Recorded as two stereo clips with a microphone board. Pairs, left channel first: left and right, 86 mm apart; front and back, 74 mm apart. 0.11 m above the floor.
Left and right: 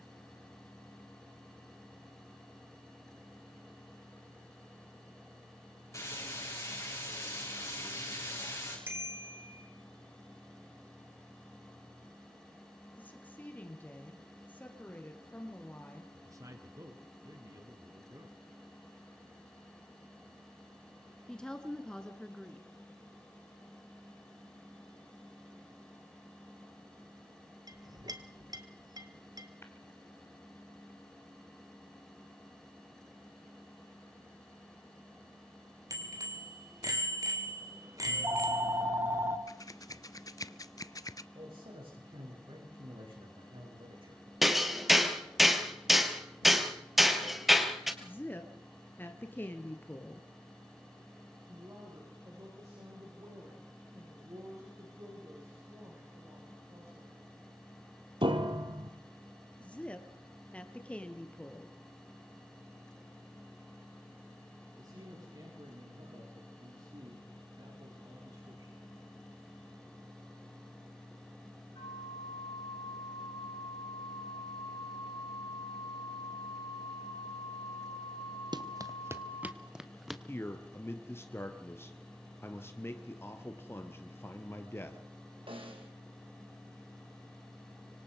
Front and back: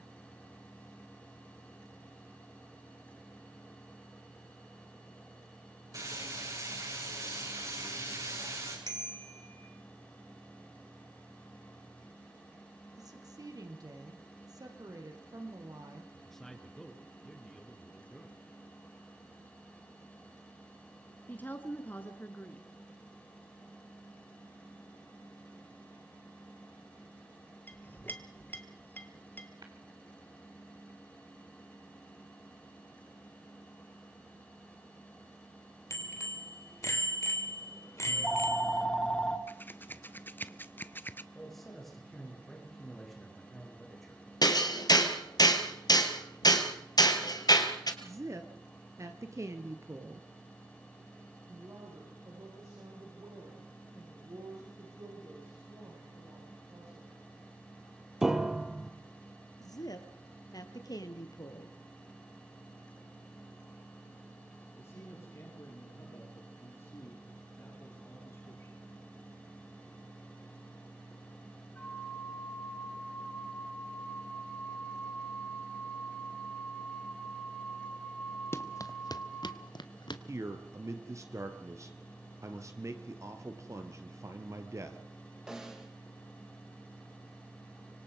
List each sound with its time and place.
5.9 s frying: 145° left, 8.5 m
8.9 s a bicycle bell: 155° right, 4.5 m
13.0 s a woman speaking: 160° left, 3.5 m
16.1 s a man speaking: 80° right, 2 m
21.3 s a woman speaking: 20° left, 1.3 m
27.7 s a clink: 60° right, 1.8 m
29.6 s tapping: 150° left, 3 m
35.9 s a bicycle bell: 45° right, 2.5 m
38.1 s a phone ringing: 70° right, 1.2 m
39.5 s scissors: 55° left, 0.6 m
41.3 s a man speaking: 85° right, 8.5 m
44.4 s hammering: 5° right, 2 m
48.0 s a woman speaking: 150° left, 1.8 m
51.5 s a woman speaking: 140° right, 6 m
58.2 s a piano: 95° right, 1.7 m
59.6 s a woman speaking: 15° left, 2 m
64.8 s a man speaking: 50° right, 10 m
71.8 s a flute: 65° left, 4.5 m
78.5 s running footsteps: 55° right, 1.1 m; by 80.2 s straight ahead, 1.8 m
80.3 s a man speaking: 145° left, 2 m
85.5 s a snare drum: 100° right, 3 m